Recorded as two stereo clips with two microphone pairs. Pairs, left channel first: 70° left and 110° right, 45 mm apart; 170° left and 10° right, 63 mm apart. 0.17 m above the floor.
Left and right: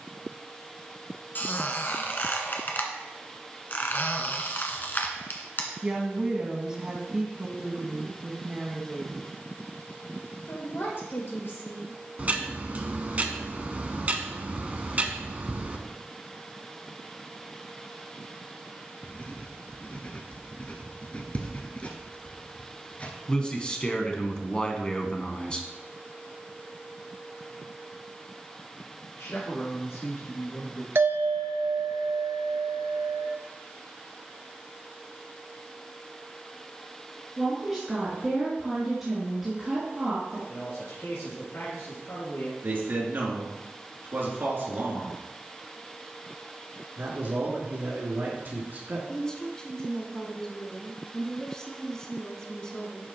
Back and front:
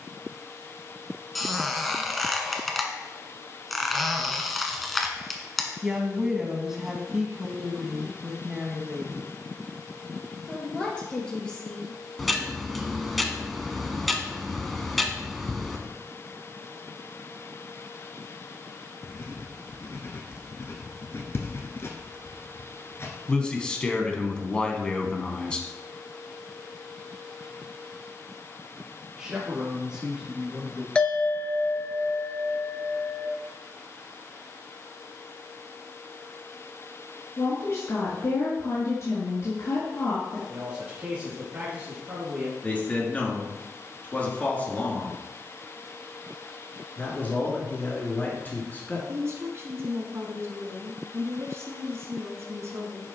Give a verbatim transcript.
Young widows have equality with married ladies. So what did you see? Lucy stared at him with widely open eyes. Chaperone seems to be one of the... Walter Scott thereupon determined to cut off the... In all such cases, the practice is probably... A... They said no. 'Twas a false alarm. That was all that he had a right to expect. The instructions in the father's will, and the which some of his heels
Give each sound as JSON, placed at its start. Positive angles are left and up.
{"t": 1.4, "sound": "a squeak", "azimuth_deg": 80, "distance_m": 1.3}
{"t": 5.8, "sound": "a woman speaking", "azimuth_deg": -75, "distance_m": 1.6}
{"t": 10.5, "sound": "a woman speaking", "azimuth_deg": 95, "distance_m": 3.0}
{"t": 12.2, "sound": "ticking", "azimuth_deg": -100, "distance_m": 1.0}
{"t": 19.0, "sound": "writing", "azimuth_deg": 125, "distance_m": 1.3}
{"t": 23.3, "sound": "a man speaking", "azimuth_deg": 110, "distance_m": 1.4}
{"t": 29.2, "sound": "a man speaking", "azimuth_deg": 65, "distance_m": 4.0}
{"t": 30.9, "sound": "a bell", "azimuth_deg": -120, "distance_m": 1.2}
{"t": 37.4, "sound": "a woman speaking", "azimuth_deg": 175, "distance_m": 2.5}
{"t": 40.5, "sound": "a man speaking", "azimuth_deg": 55, "distance_m": 3.0}
{"t": 42.6, "sound": "a man speaking", "azimuth_deg": -135, "distance_m": 2.5}
{"t": 47.0, "sound": "a man speaking", "azimuth_deg": -140, "distance_m": 2.5}
{"t": 49.1, "sound": "a woman speaking", "azimuth_deg": 0, "distance_m": 1.5}